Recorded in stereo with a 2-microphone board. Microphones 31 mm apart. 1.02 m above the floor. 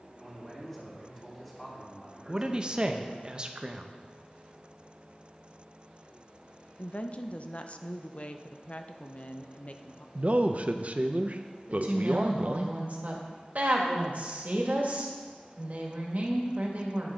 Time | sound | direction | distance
0.2 | a man speaking | 5° left (ahead or behind) | 3.5 m
2.3 | a man speaking | 35° right (ahead or behind) | 0.8 m
6.8 | a woman speaking | 45° left (ahead or behind) | 0.5 m
10.2 | a man speaking | 50° right (ahead or behind) | 0.6 m
11.7 | a woman speaking | 60° right (ahead or behind) | 1.7 m